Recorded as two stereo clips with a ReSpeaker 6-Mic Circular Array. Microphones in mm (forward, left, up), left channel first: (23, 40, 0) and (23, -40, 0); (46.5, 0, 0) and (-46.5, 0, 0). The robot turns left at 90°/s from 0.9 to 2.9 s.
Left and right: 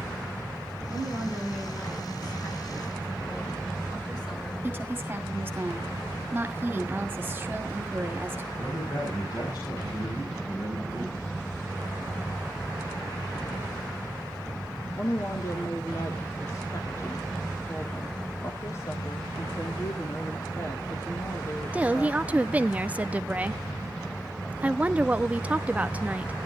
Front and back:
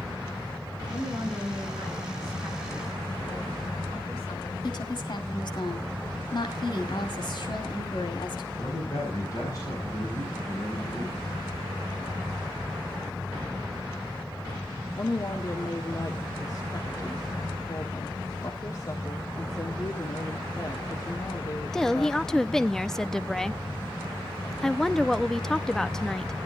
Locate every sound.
0.9 s a woman speaking: 120° right, 8 m; by 4.5 s 60° left, 8 m
4.6 s a woman speaking: 20° right, 1.8 m
8.5 s a man speaking: 55° left, 5.5 m
15.0 s a woman speaking: 45° left, 1.4 m
21.7 s a woman speaking: 70° right, 0.5 m